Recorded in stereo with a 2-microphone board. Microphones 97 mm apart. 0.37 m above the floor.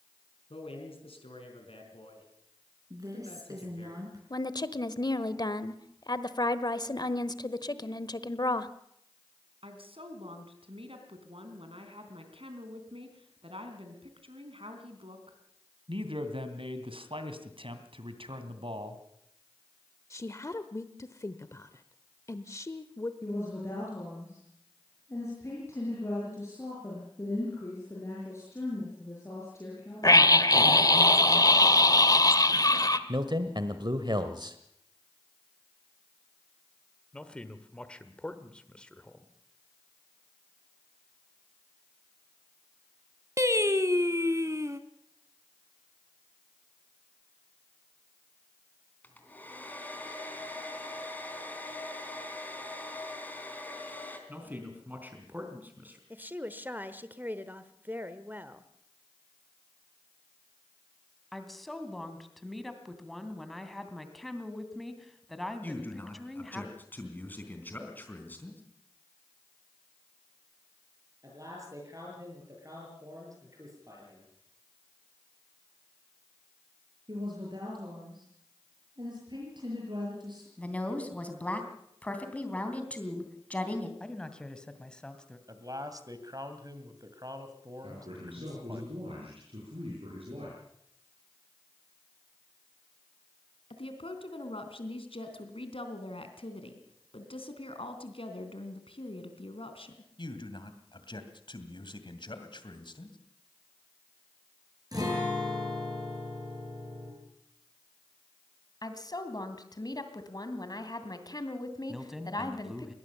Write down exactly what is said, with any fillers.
So ends the story of a bad boy. This is a non. When the chicken is nearly done, add the fried rice and onions to the chicken and chicken broth. I've so longed to meet up with one when I had my camera with me that I've been picturing how he'd look. Neither of them made the slightest attempt to return the ball. She had a week to think about it, and she would... He was without arms, and his paint tinted rather to soften than increase the natural sternness of his austere countenance. Milton and the Blue Hills. Nothing of much importance, Mister Holmes. Nothing of much importance, Mister If she was shy, she carried it off very well. I've so longed to meet up with one when I had my camera with me that I've been picturing how... You do not object to music in church, for instance? At last they crowned him with the crown of thorns and crucified him. He was without arms, and his paint tinted rather to... The nose was a black, perfectly rounded tube, jutting in... I do not care to set myself to... At last they crowned him with the crown of thorns and crucified him. Was obliged to flee for his life. At the approach of an eruption, these jets would redouble their activity, but disappear altogether during the period of the eruption. You do not object to music in church, for instance? I've so longed to meet up with one when I had my camera with me Milton that I've been...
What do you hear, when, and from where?
0.5 s a man speaking: 75° left (ahead or behind), 4.5 m
2.9 s a woman speaking: 35° right (ahead or behind), 3.5 m
4.3 s a woman speaking: 45° left (ahead or behind), 1.1 m
9.6 s a woman speaking: 70° right (ahead or behind), 3.5 m
15.9 s a man speaking: 65° right (ahead or behind), 2.5 m
20.1 s a woman speaking: 30° left (ahead or behind), 0.9 m
23.2 s a woman speaking: 30° left (ahead or behind), 6.5 m
30.0 s a scream: 40° left (ahead or behind), 1.5 m
33.1 s a man speaking: 50° right (ahead or behind), 1.2 m
37.1 s a man speaking: 10° left (ahead or behind), 1.4 m
43.4 s singing: 30° right (ahead or behind), 1.0 m
49.0 s a hair dryer: 20° left (ahead or behind), 3 m
54.3 s a man speaking: 15° right (ahead or behind), 4 m
56.1 s a woman speaking: 20° right (ahead or behind), 1.0 m
61.3 s a woman speaking: centre (ahead or behind), 2.5 m
65.6 s a man speaking: 20° left (ahead or behind), 4 m
71.2 s a man speaking: 35° right (ahead or behind), 8 m
77.1 s a woman speaking: 50° right (ahead or behind), 6 m
80.6 s a woman speaking: 15° left (ahead or behind), 3.5 m
84.0 s a man speaking: 10° left (ahead or behind), 2 m
85.5 s a man speaking: 40° right (ahead or behind), 2.5 m
87.8 s a man speaking: 70° right (ahead or behind), 6 m
93.7 s a woman speaking: 70° left (ahead or behind), 3 m
100.2 s a man speaking: 55° left (ahead or behind), 2.5 m
104.9 s a guitar: 40° right (ahead or behind), 8.5 m
108.8 s a woman speaking: 40° left (ahead or behind), 2.5 m
111.9 s a man speaking: 5° right (ahead or behind), 2 m